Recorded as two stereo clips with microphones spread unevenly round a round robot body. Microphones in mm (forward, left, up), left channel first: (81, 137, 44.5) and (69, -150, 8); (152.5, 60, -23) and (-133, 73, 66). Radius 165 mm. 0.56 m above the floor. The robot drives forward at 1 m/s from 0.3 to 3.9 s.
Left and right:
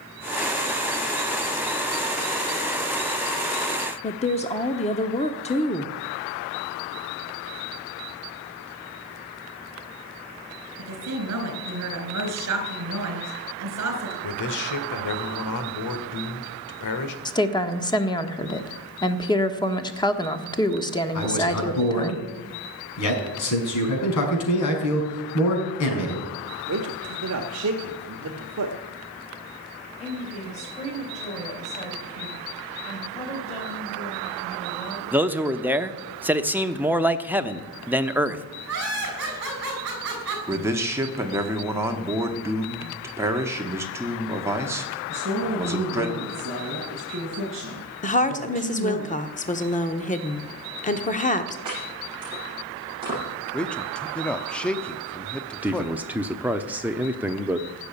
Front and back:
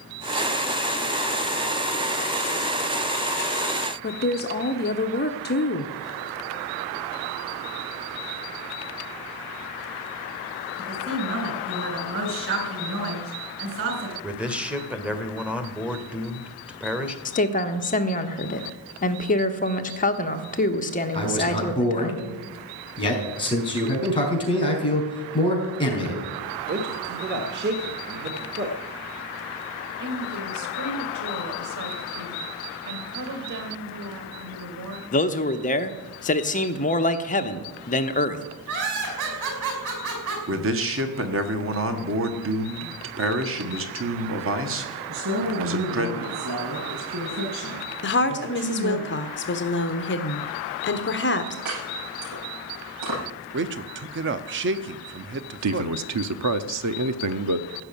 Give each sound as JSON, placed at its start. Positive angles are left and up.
{"t": 4.0, "sound": "a woman speaking", "azimuth_deg": 20, "distance_m": 1.0}
{"t": 10.8, "sound": "a woman speaking", "azimuth_deg": -130, "distance_m": 3.5}
{"t": 14.2, "sound": "a man speaking", "azimuth_deg": 85, "distance_m": 2.0}
{"t": 17.2, "sound": "a woman speaking", "azimuth_deg": 10, "distance_m": 1.4}
{"t": 21.1, "sound": "a man speaking", "azimuth_deg": 65, "distance_m": 5.0}
{"t": 26.7, "sound": "a man speaking", "azimuth_deg": -120, "distance_m": 1.4}
{"t": 30.0, "sound": "a woman speaking", "azimuth_deg": 160, "distance_m": 3.0}
{"t": 35.1, "sound": "a man speaking", "azimuth_deg": -20, "distance_m": 1.0}
{"t": 38.7, "sound": "laughter", "azimuth_deg": -145, "distance_m": 5.5}
{"t": 40.5, "sound": "a man speaking", "azimuth_deg": -155, "distance_m": 1.4}
{"t": 45.1, "sound": "a woman speaking", "azimuth_deg": -145, "distance_m": 9.5}
{"t": 48.0, "sound": "a woman speaking", "azimuth_deg": 25, "distance_m": 1.2}
{"t": 51.6, "sound": "chopping", "azimuth_deg": -170, "distance_m": 10.0}
{"t": 53.5, "sound": "a man speaking", "azimuth_deg": -175, "distance_m": 0.7}
{"t": 55.6, "sound": "a man speaking", "azimuth_deg": -165, "distance_m": 0.8}